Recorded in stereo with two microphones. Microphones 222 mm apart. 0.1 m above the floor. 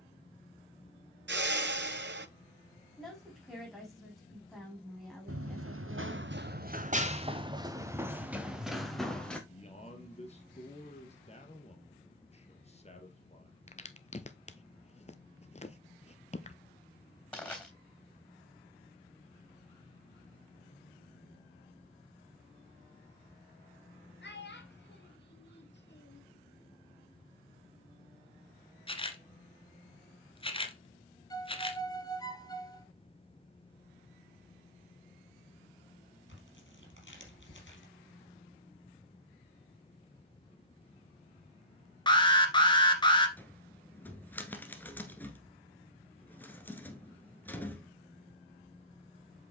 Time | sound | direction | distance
1.3 | a whoosh | 55° right (ahead or behind) | 0.5 m
3.0 | a woman speaking | centre (ahead or behind) | 4.5 m
5.3 | running footsteps | 85° right | 1.1 m
9.5 | a man speaking | 30° left (ahead or behind) | 1.6 m
13.7 | a crack | 30° left (ahead or behind) | 0.6 m
17.3 | crushing | 5° left (ahead or behind) | 3 m
24.2 | a child speaking | 50° left (ahead or behind) | 1.9 m
28.9 | a camera shutter | 25° left (ahead or behind) | 0.9 m
31.3 | a violin | 20° left (ahead or behind) | 0.8 m
36.3 | tearing paper | 55° left (ahead or behind) | 3 m
42.1 | an alarm | 20° left (ahead or behind) | 1.6 m
43.4 | a cupboard door | 10° left (ahead or behind) | 1.1 m